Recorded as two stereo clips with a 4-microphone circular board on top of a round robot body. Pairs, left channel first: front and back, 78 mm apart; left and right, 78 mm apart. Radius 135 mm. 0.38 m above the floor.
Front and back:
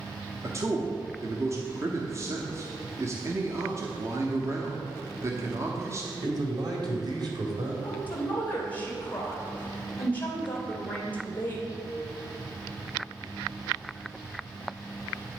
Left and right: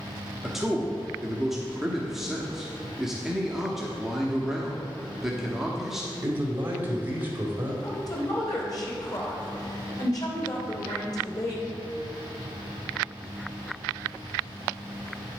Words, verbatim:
A tool, in the most primitive sense, is any object lying around that can obviously... In the light of these proverbs... Oh, the mother, she cried, and jumped up and ran to the baby.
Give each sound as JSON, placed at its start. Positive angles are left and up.
{"t": 0.4, "sound": "a man speaking", "azimuth_deg": -170, "distance_m": 1.2}
{"t": 6.2, "sound": "a man speaking", "azimuth_deg": -155, "distance_m": 2.0}
{"t": 7.8, "sound": "a woman speaking", "azimuth_deg": 65, "distance_m": 2.5}